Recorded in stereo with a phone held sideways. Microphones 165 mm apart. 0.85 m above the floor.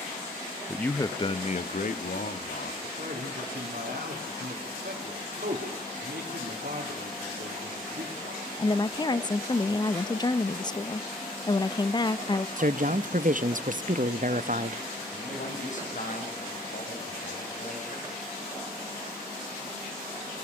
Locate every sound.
0.7 s a man speaking: centre (ahead or behind), 0.7 m; by 2.7 s 70° left (ahead or behind), 1.7 m
2.8 s a man speaking: 65° right (ahead or behind), 2.5 m
8.6 s a woman speaking: 25° left (ahead or behind), 0.7 m
12.6 s a man speaking: 55° right (ahead or behind), 0.7 m
15.1 s a man speaking: 55° left (ahead or behind), 5 m